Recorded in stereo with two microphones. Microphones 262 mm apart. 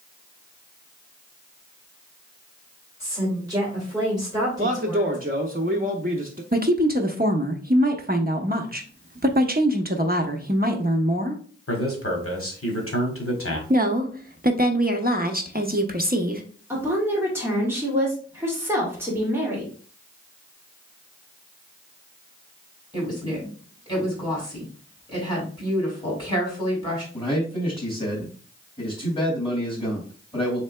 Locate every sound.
3.0 s a woman speaking: 15° right (ahead or behind), 2 m
4.6 s a man speaking: 35° right (ahead or behind), 0.7 m
6.5 s a woman speaking: 35° right (ahead or behind), 0.7 m
11.7 s a man speaking: 55° left (ahead or behind), 1.5 m
13.7 s a woman speaking: 35° right (ahead or behind), 0.7 m
16.7 s a woman speaking: 10° right (ahead or behind), 1.7 m
22.9 s a woman speaking: 15° left (ahead or behind), 3 m
27.1 s a man speaking: 20° left (ahead or behind), 3 m